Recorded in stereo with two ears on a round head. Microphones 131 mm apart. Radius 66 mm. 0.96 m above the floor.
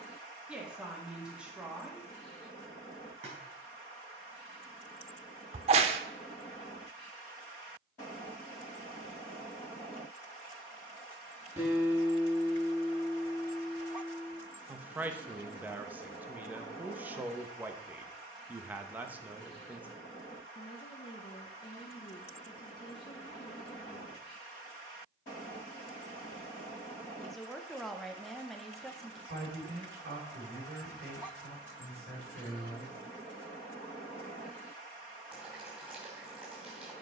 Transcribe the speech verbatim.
Yes, I mean to try. How frightfully embarrassing to meet a whole shoal of whitebait you had last snow, Vincent. Neither label and route the temptation to eat. He's a worker, all right, man, and he's got some. By the edge of the river, they stopped and said very low,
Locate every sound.
0.5 s a woman speaking: 5° right (ahead or behind), 2.5 m
3.2 s a splash: 45° right (ahead or behind), 3.5 m
5.5 s a crack: 45° right (ahead or behind), 0.8 m
11.6 s a guitar: 20° right (ahead or behind), 5 m
14.7 s a man speaking: 10° right (ahead or behind), 0.8 m
20.6 s a woman speaking: 35° left (ahead or behind), 1.0 m
27.2 s a woman speaking: centre (ahead or behind), 0.8 m
29.3 s a man speaking: 75° right (ahead or behind), 3.5 m
35.3 s boiling: 10° right (ahead or behind), 3.5 m